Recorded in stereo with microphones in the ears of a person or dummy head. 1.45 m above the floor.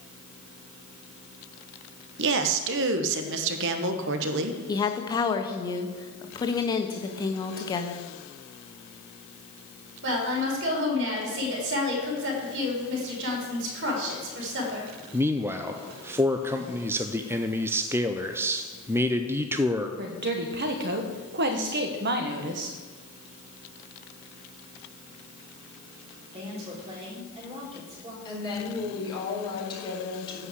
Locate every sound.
2.2 s a woman speaking: 65° right (ahead or behind), 1.3 m
4.7 s a woman speaking: 20° left (ahead or behind), 1.2 m
10.0 s a woman speaking: 70° right (ahead or behind), 3.5 m
15.1 s a man speaking: 10° right (ahead or behind), 0.5 m
20.0 s a woman speaking: 55° right (ahead or behind), 1.5 m
26.3 s a woman speaking: 30° right (ahead or behind), 3.5 m
28.2 s a woman speaking: 25° left (ahead or behind), 4.5 m